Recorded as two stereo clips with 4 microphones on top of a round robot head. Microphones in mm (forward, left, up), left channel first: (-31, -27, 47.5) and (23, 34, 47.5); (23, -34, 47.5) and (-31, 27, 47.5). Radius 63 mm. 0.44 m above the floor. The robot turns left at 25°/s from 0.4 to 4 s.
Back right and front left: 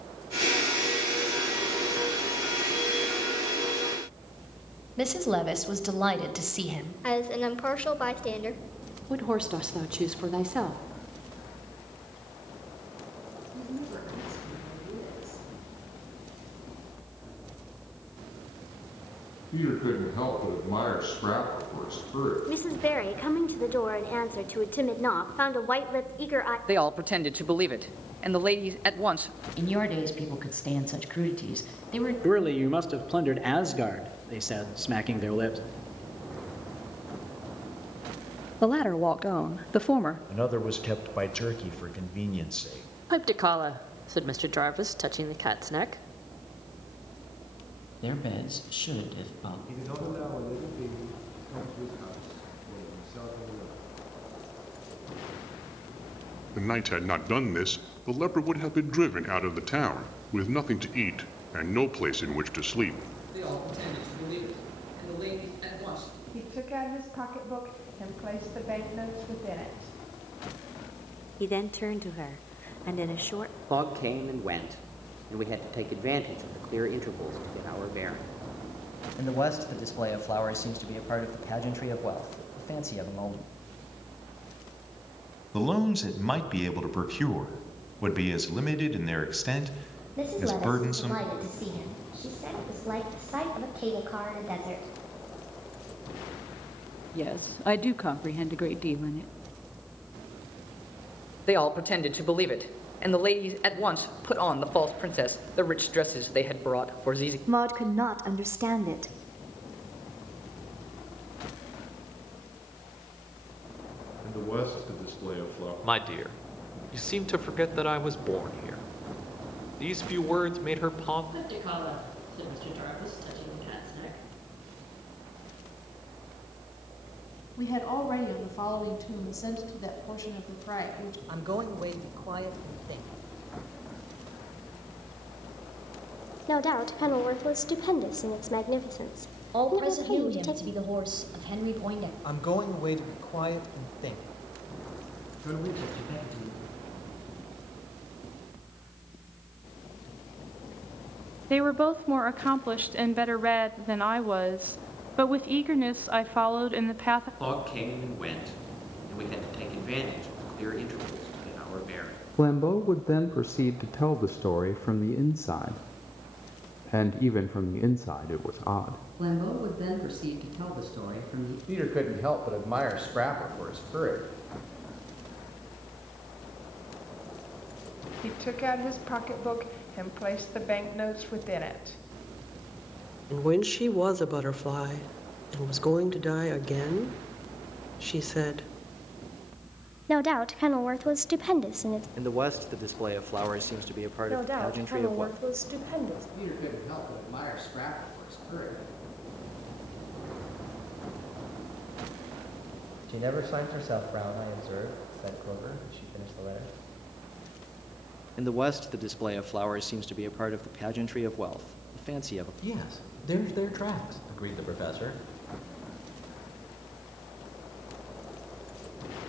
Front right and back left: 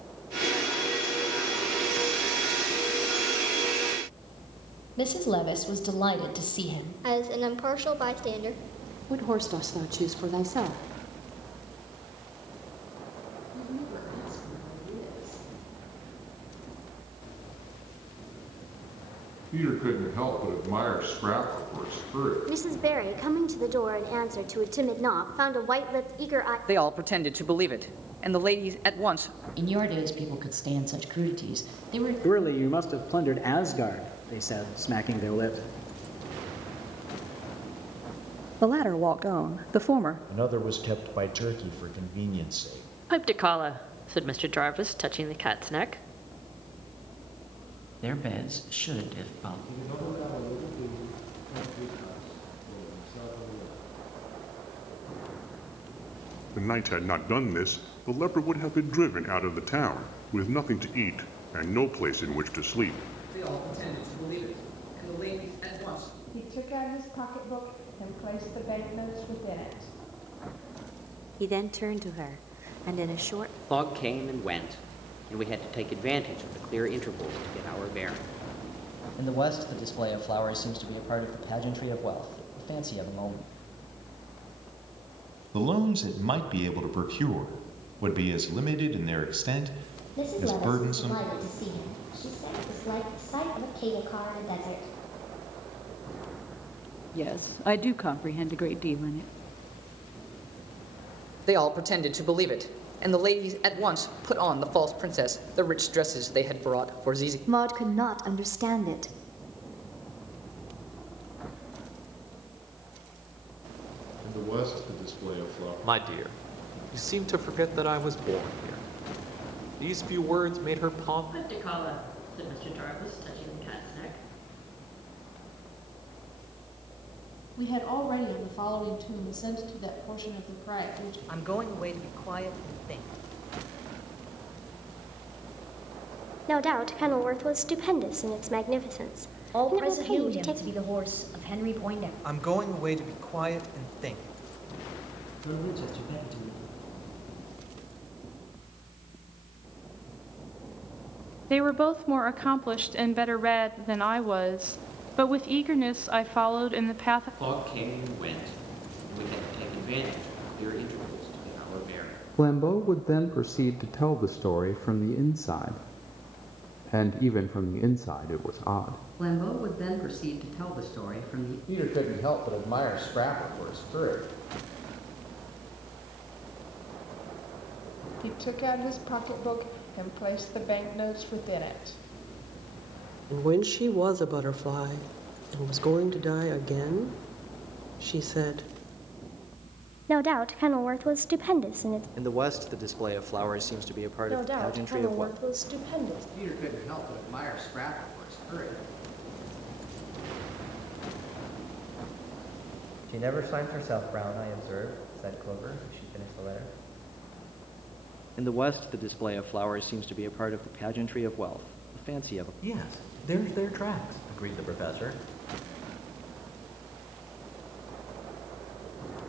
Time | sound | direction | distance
5.0 | a woman speaking | 35° right | 2.5 m
7.0 | a woman speaking | 155° left | 1.8 m
9.1 | a woman speaking | 125° left | 1.8 m
13.5 | a woman speaking | 100° left | 9 m
19.5 | a man speaking | 165° right | 4 m
22.5 | a woman speaking | 165° left | 1.9 m
26.7 | a man speaking | 100° left | 0.8 m
29.6 | a man speaking | 155° left | 3 m
32.2 | a man speaking | 35° right | 1.6 m
38.6 | a woman speaking | 160° left | 0.9 m
40.3 | a man speaking | 150° left | 1.7 m
43.1 | a woman speaking | 60° left | 1.0 m
48.0 | a man speaking | 125° right | 3 m
49.7 | a man speaking | 35° right | 4 m
56.5 | a man speaking | 55° right | 1.4 m
63.3 | a man speaking | 10° left | 9.5 m
66.3 | a woman speaking | 20° right | 3 m
71.4 | a woman speaking | 175° left | 1.2 m
73.7 | a man speaking | 30° left | 1.3 m
79.2 | a man speaking | 75° right | 2.5 m
85.5 | a man speaking | 140° left | 3 m
90.2 | a woman speaking | 25° right | 3.5 m
97.1 | a woman speaking | 85° right | 1.0 m
101.5 | a man speaking | 165° left | 1.4 m
107.5 | a woman speaking | 95° left | 1.3 m
114.2 | a man speaking | 160° left | 6 m
115.8 | a man speaking | 155° left | 2 m
121.3 | a woman speaking | 25° left | 8 m
127.6 | a woman speaking | 85° right | 4 m
131.3 | a man speaking | 25° left | 2.5 m
136.5 | a woman speaking | 150° right | 1.5 m
139.5 | a woman speaking | 65° left | 3 m
142.2 | a man speaking | 140° right | 2 m
145.4 | a man speaking | 60° right | 5.5 m
151.5 | a woman speaking | 80° left | 0.9 m
157.4 | a man speaking | 140° left | 6 m
162.4 | a man speaking | 85° right | 1.0 m
169.2 | a man speaking | 30° left | 7 m
171.7 | a man speaking | 30° right | 2.5 m
178.2 | a woman speaking | 60° right | 2.5 m
183.3 | a woman speaking | 140° left | 1.4 m
190.1 | a woman speaking | 125° left | 0.7 m
192.2 | a man speaking | 95° left | 1.2 m
194.3 | a woman speaking | 105° left | 2.5 m
196.3 | a man speaking | 125° right | 6 m
203.1 | a man speaking | 75° left | 2.5 m
208.4 | a man speaking | 40° right | 1.1 m
212.6 | a man speaking | 105° right | 2.5 m